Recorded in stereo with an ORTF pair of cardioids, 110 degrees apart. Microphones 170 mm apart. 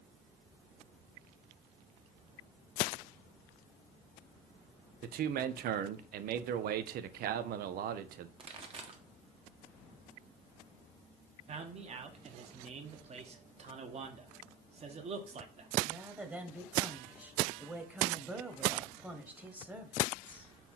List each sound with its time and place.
5.0 s a man speaking: 65° right, 0.8 m
8.4 s a pop: 35° right, 1.4 m
11.5 s a man speaking: 40° right, 1.5 m
15.8 s a woman speaking: 10° right, 1.4 m